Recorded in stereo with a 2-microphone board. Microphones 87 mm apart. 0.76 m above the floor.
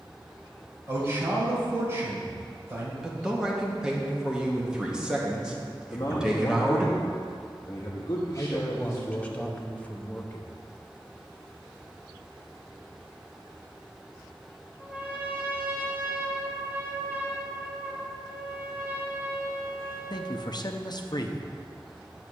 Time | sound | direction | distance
0.9 | a man speaking | 30° right (ahead or behind) | 2.5 m
3.0 | a man speaking | 10° right (ahead or behind) | 0.9 m
5.9 | a man speaking | 35° left (ahead or behind) | 0.9 m
8.3 | a man speaking | 15° left (ahead or behind) | 0.7 m
14.8 | a trumpet | 20° right (ahead or behind) | 1.6 m
20.1 | a man speaking | 50° left (ahead or behind) | 0.6 m